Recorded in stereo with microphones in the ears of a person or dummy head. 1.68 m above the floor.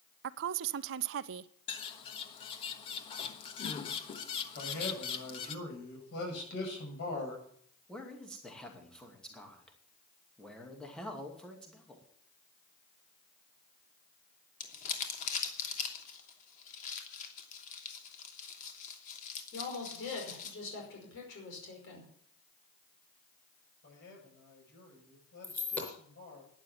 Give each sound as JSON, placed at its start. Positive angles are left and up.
{"t": 0.2, "sound": "a woman speaking", "side_deg": -70, "distance_m": 0.7}
{"t": 1.7, "sound": "a bird", "side_deg": 35, "distance_m": 1.2}
{"t": 4.5, "sound": "a man speaking", "side_deg": 70, "distance_m": 8.0}
{"t": 7.9, "sound": "a man speaking", "side_deg": 5, "distance_m": 2.5}
{"t": 14.6, "sound": "crumpling", "side_deg": 45, "distance_m": 3.0}
{"t": 19.5, "sound": "a woman speaking", "side_deg": 75, "distance_m": 5.5}
{"t": 23.8, "sound": "a man speaking", "side_deg": 75, "distance_m": 10.0}
{"t": 25.4, "sound": "a dropped coin", "side_deg": 10, "distance_m": 3.5}